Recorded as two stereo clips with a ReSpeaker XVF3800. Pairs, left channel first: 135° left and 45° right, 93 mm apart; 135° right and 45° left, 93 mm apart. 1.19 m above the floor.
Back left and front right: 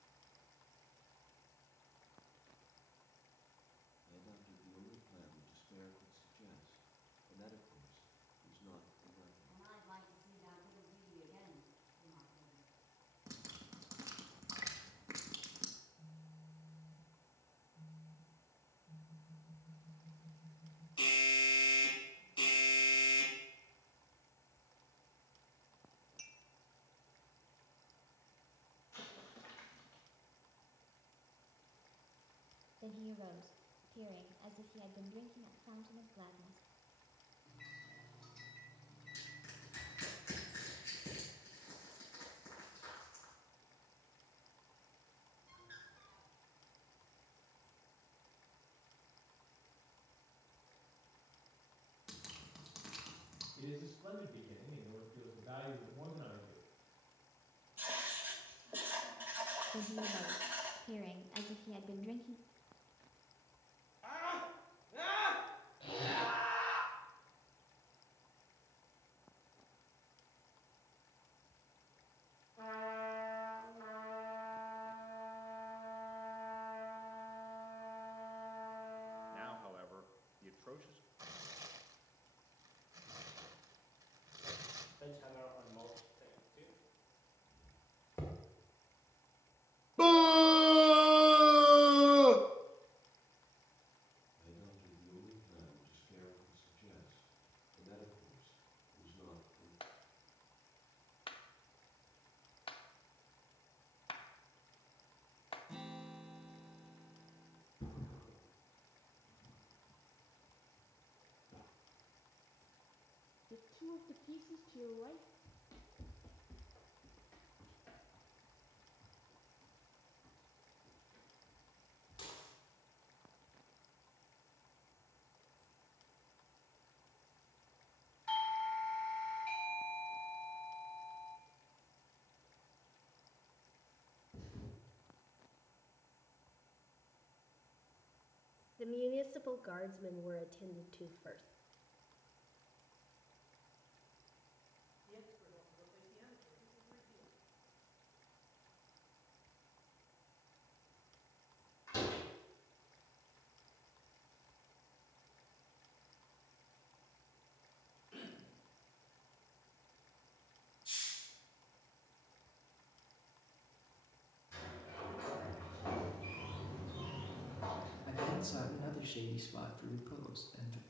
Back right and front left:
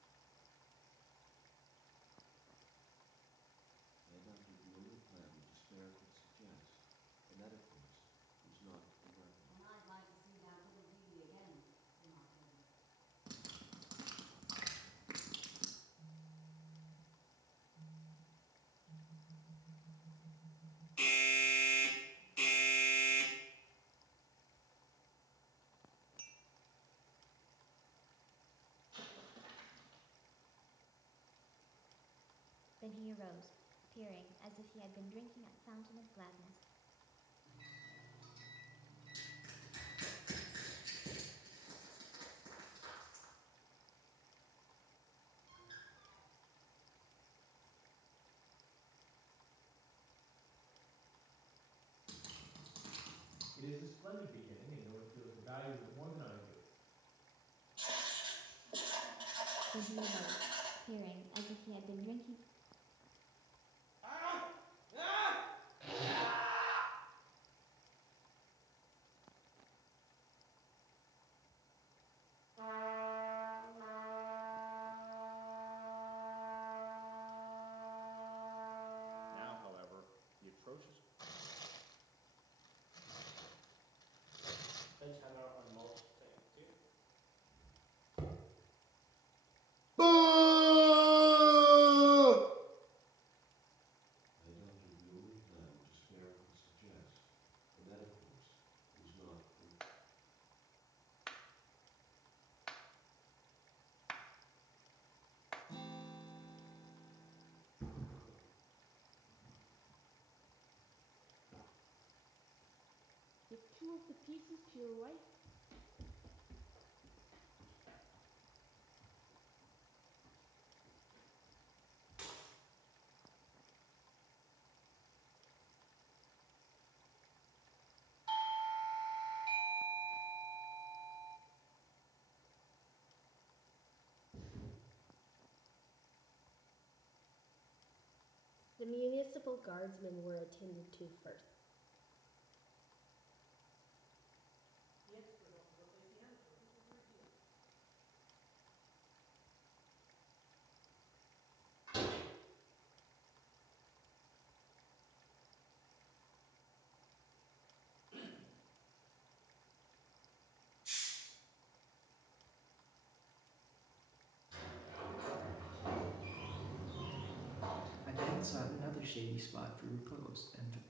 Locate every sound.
4.1 s a man speaking: 90° left, 2.0 m
9.5 s a woman speaking: 30° left, 6 m
13.3 s dripping: 5° left, 1.2 m
15.8 s a phone buzzing: 45° left, 5 m
21.0 s an alarm: 150° left, 2 m
26.2 s a clink: 50° left, 0.9 m
28.9 s an explosion: 75° left, 2.5 m
32.8 s a woman speaking: 55° right, 1.2 m
37.5 s a microwave: 50° left, 3 m
39.1 s crushing: 75° left, 6.5 m
45.5 s a bird: 25° left, 6 m
52.1 s dripping: 45° left, 2 m
53.5 s a man speaking: 10° right, 2.5 m
57.8 s writing: 20° left, 1.5 m
59.7 s a woman speaking: 50° left, 1.3 m
61.4 s a snare drum: 75° left, 1.3 m
64.0 s a scream: 65° left, 3 m
65.8 s a zipper: 135° left, 3.5 m
72.6 s a trumpet: 80° left, 2.5 m
79.3 s a man speaking: 30° left, 0.9 m
81.2 s tearing paper: 95° right, 0.6 m
85.0 s hammering: 75° left, 2 m
90.0 s a scream: 35° left, 0.9 m
94.4 s a man speaking: 70° left, 5.5 m
99.8 s a clap: 145° left, 0.7 m
105.7 s a guitar: 125° right, 0.8 m
107.8 s a thud: 145° left, 3.5 m
113.5 s a woman speaking: 110° left, 0.7 m
115.5 s running footsteps: 100° left, 1.9 m; by 122.3 s 45° left, 6.5 m
122.2 s dishes clattering: 120° left, 2.5 m
128.3 s a doorbell: 60° left, 1.4 m
134.3 s a thud: 80° left, 3 m
138.8 s a woman speaking: 155° right, 0.5 m
145.1 s a man speaking: 40° left, 5.5 m
151.9 s a door slam: 80° left, 5.5 m
158.1 s throat clearing: 55° left, 5 m
160.8 s a hiss: 125° left, 4 m
164.5 s a sliding door: 75° left, 4.5 m
168.1 s a man speaking: 110° left, 2 m